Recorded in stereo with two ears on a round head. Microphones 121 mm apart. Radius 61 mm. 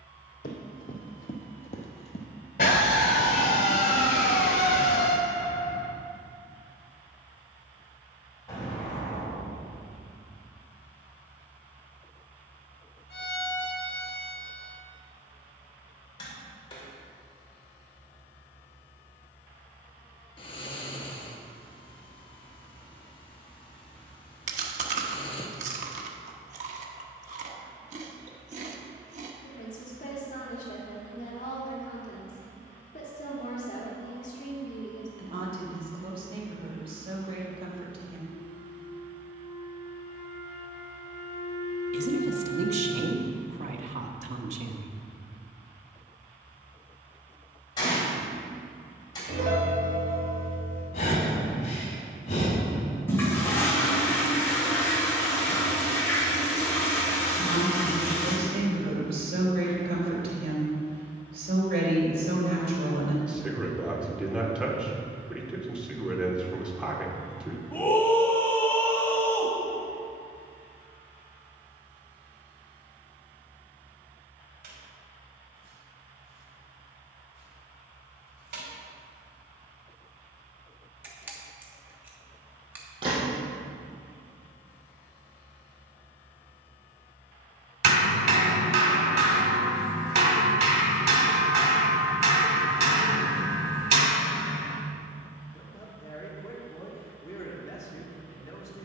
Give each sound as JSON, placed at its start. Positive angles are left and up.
{"t": 0.4, "sound": "running footsteps", "side_deg": 70, "distance_m": 1.8}
{"t": 2.6, "sound": "a scream", "side_deg": 75, "distance_m": 2.5}
{"t": 8.5, "sound": "an explosion", "side_deg": 25, "distance_m": 3.5}
{"t": 13.1, "sound": "a violin", "side_deg": 85, "distance_m": 1.3}
{"t": 16.2, "sound": "tapping", "side_deg": 40, "distance_m": 2.0}
{"t": 20.4, "sound": "snoring", "side_deg": 40, "distance_m": 1.0}
{"t": 24.5, "sound": "chewing", "side_deg": -60, "distance_m": 1.0}
{"t": 29.4, "sound": "a woman speaking", "side_deg": 60, "distance_m": 2.0}
{"t": 35.2, "sound": "a woman speaking", "side_deg": -45, "distance_m": 2.5}
{"t": 38.3, "sound": "a flute", "side_deg": 50, "distance_m": 1.0}
{"t": 41.9, "sound": "a woman speaking", "side_deg": -55, "distance_m": 1.0}
{"t": 47.8, "sound": "a gunshot", "side_deg": 30, "distance_m": 3.5}
{"t": 49.3, "sound": "a piano", "side_deg": -70, "distance_m": 3.0}
{"t": 50.9, "sound": "breathing", "side_deg": 55, "distance_m": 2.5}
{"t": 53.1, "sound": "a toilet flushing", "side_deg": 15, "distance_m": 2.5}
{"t": 57.4, "sound": "a woman speaking", "side_deg": -75, "distance_m": 3.0}
{"t": 63.2, "sound": "a man speaking", "side_deg": -10, "distance_m": 1.6}
{"t": 67.7, "sound": "a scream", "side_deg": 15, "distance_m": 1.1}
{"t": 74.6, "sound": "a squeak", "side_deg": -80, "distance_m": 3.0}
{"t": 81.0, "sound": "a camera shutter", "side_deg": -15, "distance_m": 1.3}
{"t": 83.0, "sound": "a gunshot", "side_deg": -40, "distance_m": 3.5}
{"t": 87.8, "sound": "hammering", "side_deg": -50, "distance_m": 1.5}
{"t": 95.5, "sound": "a man speaking", "side_deg": 25, "distance_m": 1.8}